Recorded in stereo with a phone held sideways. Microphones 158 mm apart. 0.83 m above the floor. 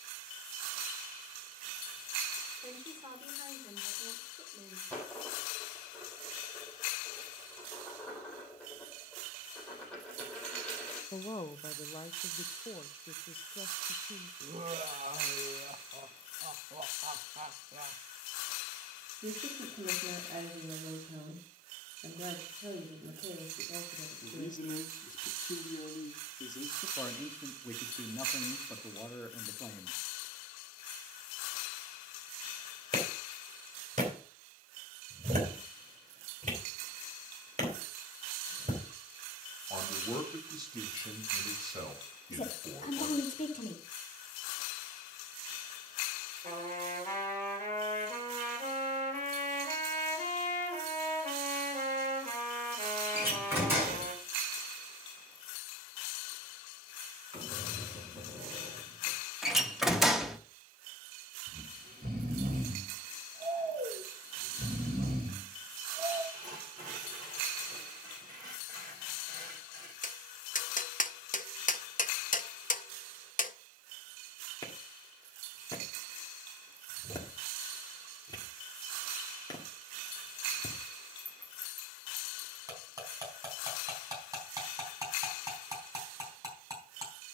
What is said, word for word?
Wenn die Farbe rein sind, Hello, by the light of the torch, this is just the truth. You should continue not adding a low tone. I'm glad to tell you that Mateo is the ultimate. The resonance is peculiarly physical. For an instant, we could see nothing but the water and the flames. On the work of distinction in itself is form. Come down and speak to me.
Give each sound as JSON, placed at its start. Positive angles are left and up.
{"t": 2.6, "sound": "a woman speaking", "side_deg": -30, "distance_m": 2.5}
{"t": 4.9, "sound": "a dropped coin", "side_deg": 5, "distance_m": 4.0}
{"t": 11.1, "sound": "a woman speaking", "side_deg": 35, "distance_m": 0.6}
{"t": 14.4, "sound": "laughter", "side_deg": -45, "distance_m": 0.6}
{"t": 19.2, "sound": "a woman speaking", "side_deg": -40, "distance_m": 2.0}
{"t": 24.2, "sound": "a man speaking", "side_deg": 55, "distance_m": 1.1}
{"t": 27.0, "sound": "a man speaking", "side_deg": 10, "distance_m": 1.2}
{"t": 32.9, "sound": "a clap", "side_deg": -50, "distance_m": 4.0}
{"t": 39.7, "sound": "a man speaking", "side_deg": -25, "distance_m": 3.5}
{"t": 42.3, "sound": "a woman speaking", "side_deg": 50, "distance_m": 2.0}
{"t": 46.4, "sound": "a trumpet", "side_deg": -55, "distance_m": 4.5}
{"t": 53.1, "sound": "a door slam", "side_deg": -15, "distance_m": 6.5}
{"t": 57.3, "sound": "a squeak", "side_deg": -30, "distance_m": 4.5}
{"t": 59.4, "sound": "a door slam", "side_deg": 0, "distance_m": 0.9}
{"t": 61.5, "sound": "snoring", "side_deg": -70, "distance_m": 2.0}
{"t": 66.3, "sound": "tearing paper", "side_deg": -25, "distance_m": 8.5}
{"t": 70.0, "sound": "tapping", "side_deg": 55, "distance_m": 0.5}
{"t": 74.6, "sound": "a clap", "side_deg": 25, "distance_m": 2.0}
{"t": 81.2, "sound": "a rattle", "side_deg": 20, "distance_m": 0.8}
{"t": 82.7, "sound": "cutlery clinking", "side_deg": -25, "distance_m": 4.0}